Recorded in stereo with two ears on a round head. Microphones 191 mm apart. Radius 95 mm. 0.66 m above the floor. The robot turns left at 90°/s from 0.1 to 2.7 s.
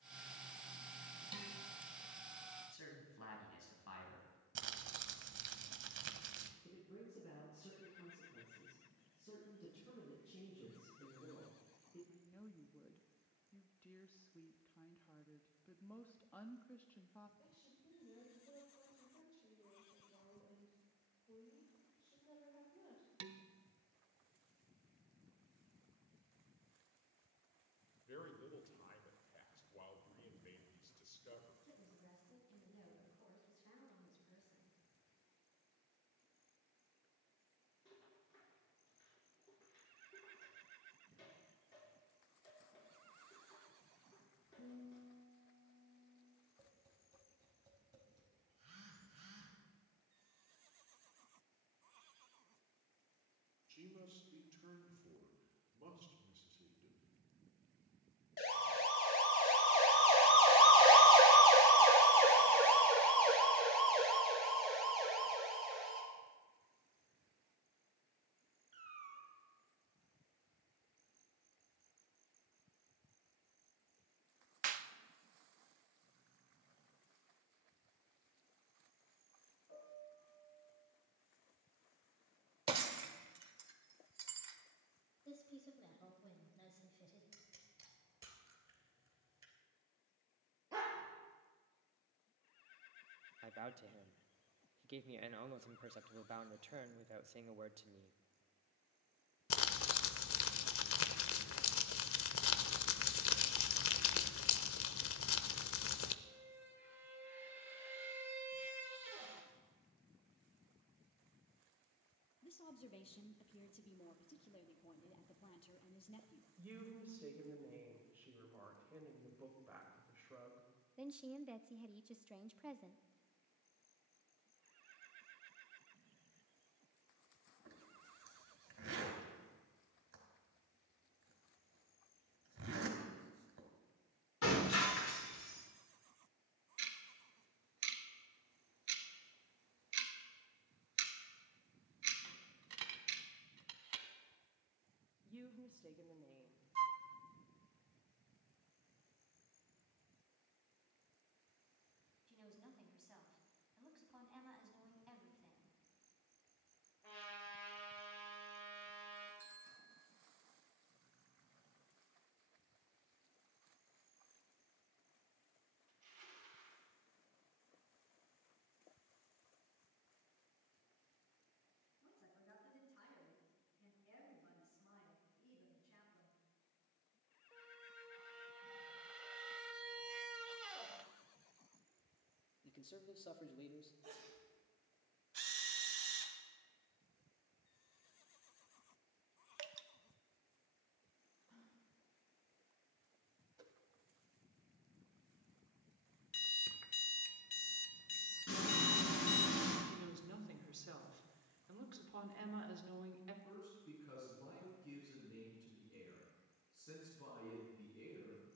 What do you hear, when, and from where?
1.3 s dishes clattering: 25° right (ahead or behind), 3 m; by 1.6 s 5° right (ahead or behind), 3 m
2.7 s a man speaking: 75° left (ahead or behind), 4 m; by 4.3 s 80° left, 4 m
4.5 s crumpling: 60° right (ahead or behind), 1.1 m
6.6 s a man speaking: 35° left (ahead or behind), 8 m
12.1 s a woman speaking: 10° left (ahead or behind), 0.8 m
17.4 s a woman speaking: 20° left (ahead or behind), 3.5 m
23.2 s dishes clattering: 60° right (ahead or behind), 1.0 m
28.1 s a man speaking: 45° left (ahead or behind), 2 m
31.6 s a woman speaking: 60° left (ahead or behind), 5.5 m
37.9 s a rattle: 25° left (ahead or behind), 8.5 m
44.6 s a guitar: 55° left (ahead or behind), 6.5 m
46.6 s tapping: 20° right (ahead or behind), 4 m
48.5 s a phone buzzing: 30° right (ahead or behind), 3 m
53.7 s a man speaking: 40° right (ahead or behind), 2 m
58.4 s a siren: 50° left (ahead or behind), 2 m; by 66.0 s 5° right (ahead or behind), 4.5 m
68.7 s a cat meowing: 40° right (ahead or behind), 2.5 m
74.6 s a clap: 40° right (ahead or behind), 0.6 m
79.7 s a piano: 60° left (ahead or behind), 5.5 m
82.7 s breaking glass: 25° right (ahead or behind), 1.4 m
85.2 s a woman speaking: 15° left (ahead or behind), 3 m
87.3 s a pop: 15° right (ahead or behind), 3 m
90.7 s a dog barking: 15° right (ahead or behind), 4 m
93.4 s a man speaking: 30° right (ahead or behind), 0.5 m
99.5 s crumpling: 70° left (ahead or behind), 0.7 m
106.2 s a squeak: 10° right (ahead or behind), 2.5 m
112.4 s a woman speaking: 25° left (ahead or behind), 1.1 m
116.6 s a woman speaking: 10° right (ahead or behind), 2.5 m
121.0 s a woman speaking: 5° right (ahead or behind), 0.6 m
127.7 s a zipper: 70° right (ahead or behind), 3.5 m
134.4 s breaking glass: 70° left (ahead or behind), 7.5 m
136.8 s ticking: 65° right (ahead or behind), 1.6 m
142.2 s a dropped coin: 75° right (ahead or behind), 1.4 m
145.2 s a woman speaking: 10° right (ahead or behind), 1.2 m
146.8 s a flute: 30° right (ahead or behind), 0.8 m
152.3 s a woman speaking: 5° right (ahead or behind), 4 m
157.0 s a trumpet: 10° left (ahead or behind), 8.5 m
159.4 s a bell: 10° right (ahead or behind), 2.5 m
165.9 s crushing: 40° right (ahead or behind), 4 m
172.0 s a woman speaking: 75° left (ahead or behind), 7 m
177.5 s a squeak: 5° right (ahead or behind), 1.0 m
182.6 s a man speaking: 25° left (ahead or behind), 1.1 m
184.0 s a sneeze: 35° right (ahead or behind), 4 m
185.3 s a drill: 60° right (ahead or behind), 2 m
189.6 s dripping: 60° right (ahead or behind), 0.8 m
191.5 s a gasp: 5° left (ahead or behind), 6.5 m
193.6 s a whoosh: 20° right (ahead or behind), 1.2 m
196.3 s an alarm clock: 65° left (ahead or behind), 1.1 m
198.5 s frying: 70° left (ahead or behind), 6 m
199.9 s a woman speaking: 55° right (ahead or behind), 2.5 m
203.4 s a man speaking: 20° left (ahead or behind), 6.5 m